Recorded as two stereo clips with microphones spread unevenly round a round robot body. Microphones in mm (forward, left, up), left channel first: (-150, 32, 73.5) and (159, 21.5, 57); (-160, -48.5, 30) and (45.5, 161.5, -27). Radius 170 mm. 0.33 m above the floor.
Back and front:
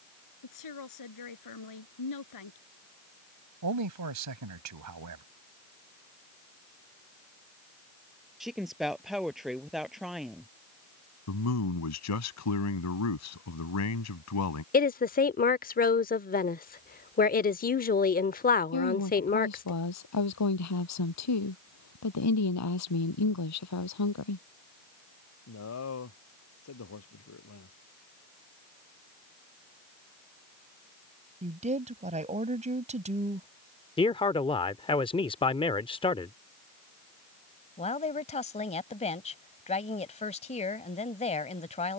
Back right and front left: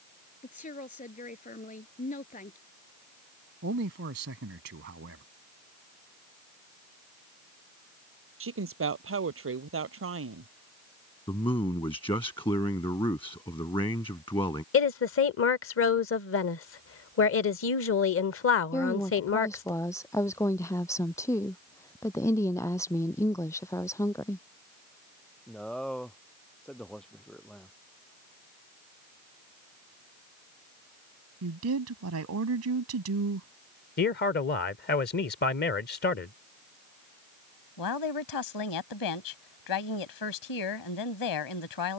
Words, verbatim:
But Cyril said very firmly, no thank you. Only for a second or two, however. She can spout poetry without trying. The moon was just clearing the roofs of the range of dwelling. It is the Saint Mark's Rose of Venice, where it is usually in flower Hearing on Saint Mark's. Was, I was going to have some too, but the Indian asked me in English if I was hungry. No, said the horse whisperer at last. You did what I ordered you to do. Dear Heart Alive, how his niece by marriage started. While they were tussling at the bench, dragging it first here and then there in the trial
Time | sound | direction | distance
0.4 | a woman speaking | 165° left | ?
3.6 | a man speaking | straight ahead | ?
8.4 | a woman speaking | 85° left | ?
11.3 | a man speaking | 150° left | ?
14.7 | a woman speaking | 140° right | ?
18.7 | a woman speaking | 145° left | ?
25.5 | a man speaking | 140° left | ?
31.4 | a woman speaking | 60° left | ?
34.0 | a man speaking | 130° right | ?
37.8 | a woman speaking | 115° right | ?